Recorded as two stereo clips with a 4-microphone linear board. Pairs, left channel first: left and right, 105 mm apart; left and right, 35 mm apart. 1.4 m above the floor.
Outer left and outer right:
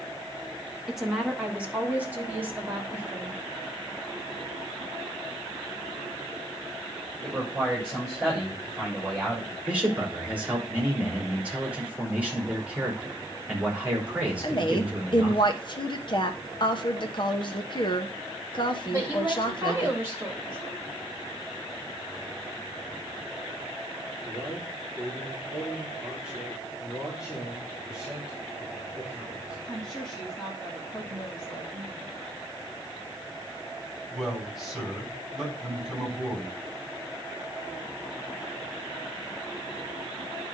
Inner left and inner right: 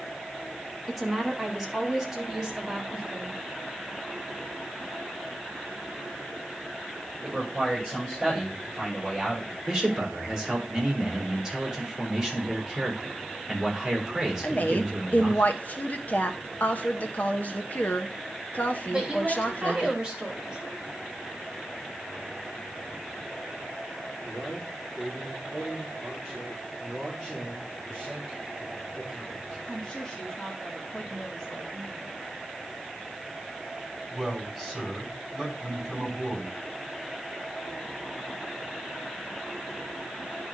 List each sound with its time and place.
0.9 s a woman speaking: centre (ahead or behind), 1.9 m; by 3.4 s 25° right (ahead or behind), 3.5 m
7.2 s a man speaking: 10° right (ahead or behind), 6 m
9.7 s a man speaking: 15° right (ahead or behind), 3.5 m
14.4 s a woman speaking: 50° left (ahead or behind), 1.2 m
18.9 s a woman speaking: 25° right (ahead or behind), 3 m
24.2 s a man speaking: 10° right (ahead or behind), 4 m
29.6 s a woman speaking: 5° left (ahead or behind), 2.5 m
34.1 s a man speaking: 5° right (ahead or behind), 7.5 m